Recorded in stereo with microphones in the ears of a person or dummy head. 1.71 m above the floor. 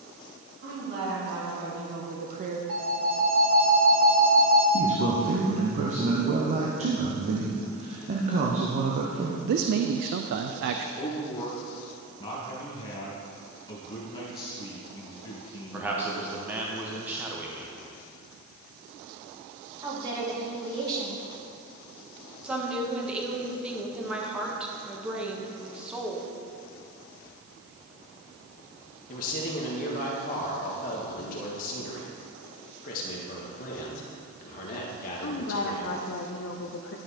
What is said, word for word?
I'm glad I'm not driving over the critter. He's well-favored in person and well-liked too, Doctor Vivian, and comes in one of a cl- This may be sometimes actually. Overwork, not having had a good night's sleep in fifteen Perhaps it years. was the man who was in shadowing me. How better the humiliation? Some new and alien thing within my heart, my brain, my soul. They were sitting in a nearby car while Feldman enjoyed the scenery. Chris made further plans, and Harnett guided I'm him to glad I'm not driving over the critter.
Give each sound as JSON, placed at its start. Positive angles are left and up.
{"t": 0.6, "sound": "a woman speaking", "side_deg": -70, "distance_m": 3.0}
{"t": 2.7, "sound": "a phone ringing", "side_deg": -45, "distance_m": 1.7}
{"t": 4.7, "sound": "a man speaking", "side_deg": -40, "distance_m": 1.0}
{"t": 9.4, "sound": "a man speaking", "side_deg": -55, "distance_m": 0.5}
{"t": 10.9, "sound": "a man speaking", "side_deg": 30, "distance_m": 2.0}
{"t": 15.7, "sound": "a man speaking", "side_deg": -5, "distance_m": 0.9}
{"t": 19.8, "sound": "a woman speaking", "side_deg": -25, "distance_m": 2.5}
{"t": 22.4, "sound": "a woman speaking", "side_deg": -5, "distance_m": 1.4}
{"t": 29.1, "sound": "a man speaking", "side_deg": 50, "distance_m": 1.4}
{"t": 35.2, "sound": "a woman speaking", "side_deg": 80, "distance_m": 0.8}